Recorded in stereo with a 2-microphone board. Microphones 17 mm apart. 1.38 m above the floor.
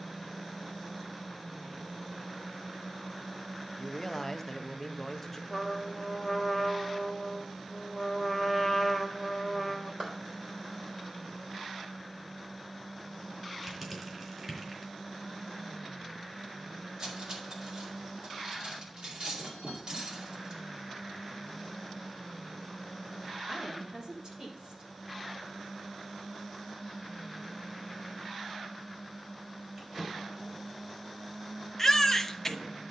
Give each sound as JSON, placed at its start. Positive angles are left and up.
{"t": 3.8, "sound": "a man speaking", "side_deg": 25, "distance_m": 0.6}
{"t": 5.5, "sound": "a trumpet", "side_deg": -10, "distance_m": 1.2}
{"t": 10.0, "sound": "a clap", "side_deg": -65, "distance_m": 3.5}
{"t": 13.6, "sound": "crushing", "side_deg": -25, "distance_m": 3.5}
{"t": 17.0, "sound": "cutlery clinking", "side_deg": -55, "distance_m": 2.5}
{"t": 23.4, "sound": "a woman speaking", "side_deg": -45, "distance_m": 1.7}
{"t": 29.8, "sound": "a drawer", "side_deg": -40, "distance_m": 4.0}
{"t": 31.8, "sound": "a baby crying", "side_deg": 15, "distance_m": 0.6}